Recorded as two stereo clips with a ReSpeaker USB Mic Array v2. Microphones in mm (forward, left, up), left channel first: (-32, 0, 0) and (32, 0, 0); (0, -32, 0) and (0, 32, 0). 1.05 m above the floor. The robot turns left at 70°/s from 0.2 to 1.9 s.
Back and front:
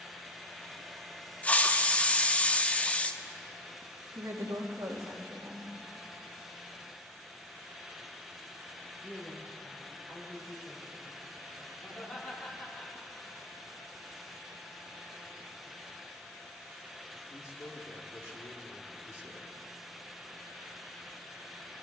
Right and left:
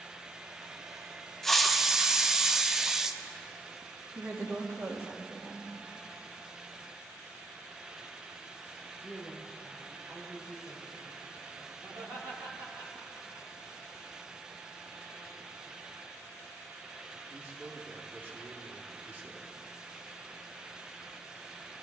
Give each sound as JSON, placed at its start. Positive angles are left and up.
{"t": 1.4, "sound": "a hiss", "azimuth_deg": -170, "distance_m": 0.5}
{"t": 4.2, "sound": "a woman speaking", "azimuth_deg": 35, "distance_m": 2.0}
{"t": 9.0, "sound": "a woman speaking", "azimuth_deg": 85, "distance_m": 5.5}
{"t": 11.8, "sound": "laughter", "azimuth_deg": 105, "distance_m": 3.0}
{"t": 17.3, "sound": "a man speaking", "azimuth_deg": 150, "distance_m": 2.5}